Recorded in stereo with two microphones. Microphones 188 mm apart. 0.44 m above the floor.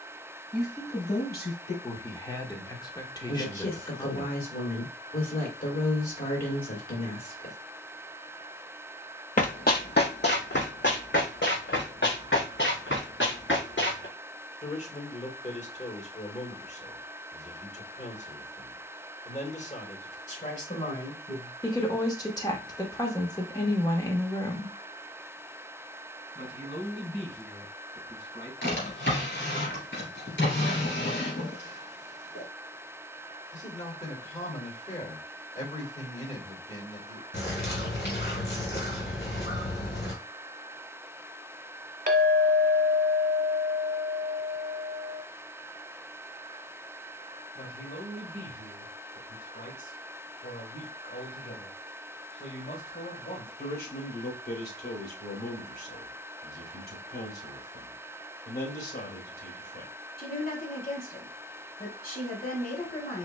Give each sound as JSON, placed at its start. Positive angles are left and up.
{"t": 0.5, "sound": "a woman speaking", "side_deg": 60, "distance_m": 3.0}
{"t": 1.8, "sound": "a man speaking", "side_deg": 20, "distance_m": 0.8}
{"t": 3.3, "sound": "a woman speaking", "side_deg": 45, "distance_m": 1.7}
{"t": 9.4, "sound": "running footsteps", "side_deg": 45, "distance_m": 0.6}
{"t": 14.6, "sound": "a man speaking", "side_deg": 40, "distance_m": 1.2}
{"t": 20.3, "sound": "a man speaking", "side_deg": 40, "distance_m": 2.0}
{"t": 21.6, "sound": "a woman speaking", "side_deg": 20, "distance_m": 0.9}
{"t": 26.4, "sound": "a man speaking", "side_deg": 75, "distance_m": 2.5}
{"t": 28.6, "sound": "a drawer", "side_deg": 75, "distance_m": 2.5}
{"t": 33.5, "sound": "a man speaking", "side_deg": 40, "distance_m": 1.5}
{"t": 37.3, "sound": "a bird", "side_deg": 85, "distance_m": 1.9}
{"t": 42.1, "sound": "a clink", "side_deg": -45, "distance_m": 0.9}
{"t": 47.5, "sound": "a man speaking", "side_deg": 60, "distance_m": 1.9}
{"t": 53.6, "sound": "a man speaking", "side_deg": 55, "distance_m": 1.9}
{"t": 60.2, "sound": "a woman speaking", "side_deg": 50, "distance_m": 2.0}